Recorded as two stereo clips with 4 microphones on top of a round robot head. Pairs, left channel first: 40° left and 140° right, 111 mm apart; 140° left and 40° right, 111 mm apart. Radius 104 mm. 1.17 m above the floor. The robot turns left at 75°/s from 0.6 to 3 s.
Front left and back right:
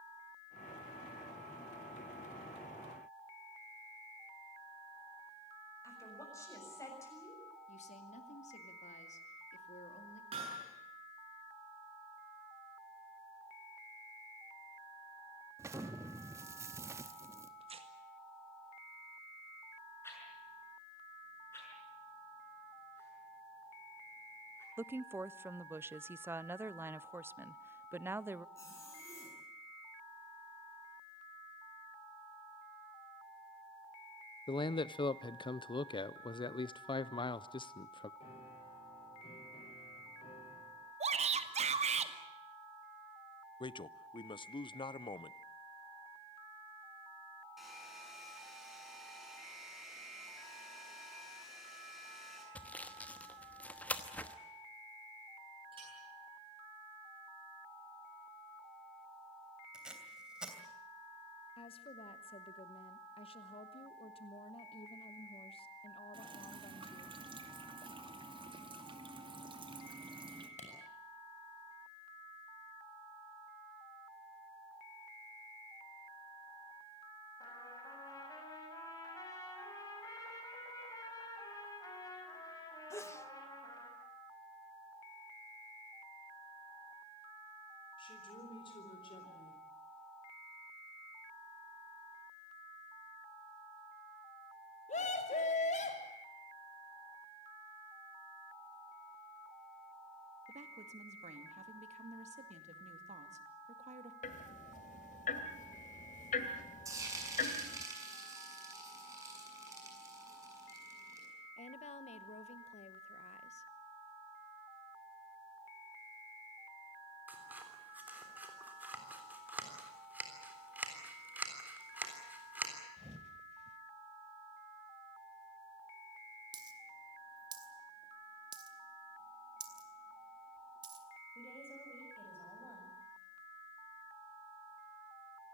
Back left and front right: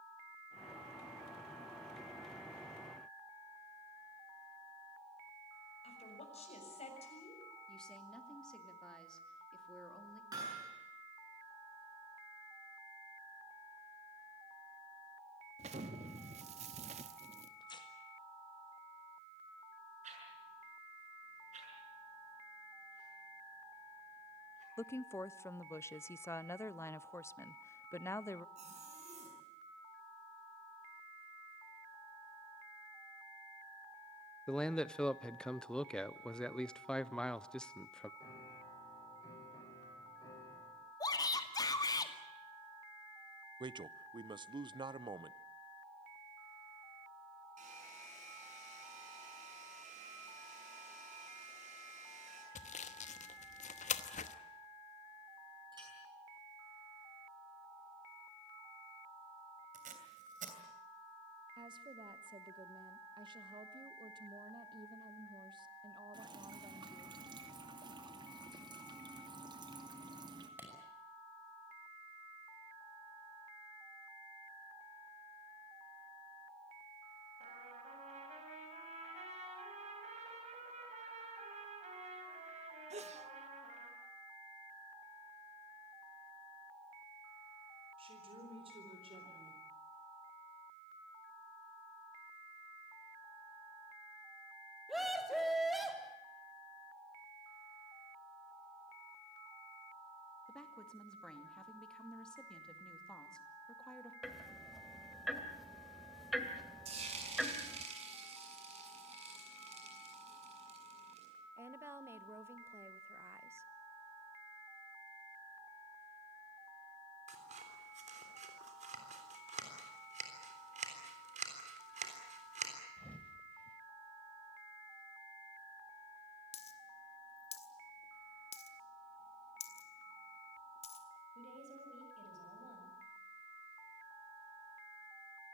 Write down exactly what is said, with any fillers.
After what she has said to you? You say nothing signifies if we're only... Looking forth from the bushes, he saw another line of horsemen, but now they were... The land that Philip had come to look at was at least five miles distant from... What are you doing? Rachel, we must lose not a moment. As for that, said the good man, I shall help you, or to morn at even as an horse, and all that wrong done to you. She drew me to her gently. The backwoodsman's brain, having become the recipient of new thoughts, required a... Annabelle made roving play with her eyes. Two days or a week, it is all one.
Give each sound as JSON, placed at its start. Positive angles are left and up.
{"t": 5.8, "sound": "a woman speaking", "azimuth_deg": 110, "distance_m": 7.0}
{"t": 7.7, "sound": "a woman speaking", "azimuth_deg": 55, "distance_m": 2.5}
{"t": 10.3, "sound": "hammering", "azimuth_deg": -100, "distance_m": 7.5}
{"t": 15.6, "sound": "an explosion", "azimuth_deg": -75, "distance_m": 0.9}
{"t": 17.6, "sound": "tearing paper", "azimuth_deg": -170, "distance_m": 2.0}
{"t": 20.0, "sound": "a whoosh", "azimuth_deg": -25, "distance_m": 7.0}
{"t": 24.8, "sound": "a woman speaking", "azimuth_deg": 175, "distance_m": 0.6}
{"t": 28.6, "sound": "a zipper", "azimuth_deg": -25, "distance_m": 9.0}
{"t": 34.5, "sound": "a man speaking", "azimuth_deg": 60, "distance_m": 0.6}
{"t": 38.2, "sound": "a piano", "azimuth_deg": 80, "distance_m": 6.0}
{"t": 41.0, "sound": "a shout", "azimuth_deg": -165, "distance_m": 2.0}
{"t": 43.6, "sound": "a man speaking", "azimuth_deg": 0, "distance_m": 0.6}
{"t": 47.6, "sound": "a hair dryer", "azimuth_deg": -50, "distance_m": 7.5}
{"t": 52.5, "sound": "sawing", "azimuth_deg": 120, "distance_m": 1.0}
{"t": 55.7, "sound": "a clink", "azimuth_deg": -95, "distance_m": 9.0}
{"t": 59.7, "sound": "tape being pulled", "azimuth_deg": -55, "distance_m": 3.0}
{"t": 61.6, "sound": "a woman speaking", "azimuth_deg": 5, "distance_m": 1.0}
{"t": 66.1, "sound": "dripping", "azimuth_deg": -95, "distance_m": 2.5}
{"t": 70.6, "sound": "a clap", "azimuth_deg": 30, "distance_m": 6.0}
{"t": 77.4, "sound": "a trumpet", "azimuth_deg": -15, "distance_m": 5.5}
{"t": 82.9, "sound": "a sneeze", "azimuth_deg": -25, "distance_m": 1.4}
{"t": 88.0, "sound": "a woman speaking", "azimuth_deg": 0, "distance_m": 4.0}
{"t": 94.9, "sound": "a scream", "azimuth_deg": 45, "distance_m": 3.5}
{"t": 100.5, "sound": "a woman speaking", "azimuth_deg": -140, "distance_m": 2.5}
{"t": 104.2, "sound": "ticking", "azimuth_deg": 45, "distance_m": 1.7}
{"t": 106.8, "sound": "frying", "azimuth_deg": -75, "distance_m": 7.5}
{"t": 111.6, "sound": "a woman speaking", "azimuth_deg": 25, "distance_m": 1.1}
{"t": 117.3, "sound": "scissors", "azimuth_deg": -60, "distance_m": 3.5}
{"t": 123.0, "sound": "a thud", "azimuth_deg": -145, "distance_m": 1.0}
{"t": 126.5, "sound": "a dropped coin", "azimuth_deg": 170, "distance_m": 0.7}
{"t": 131.3, "sound": "a woman speaking", "azimuth_deg": -30, "distance_m": 7.0}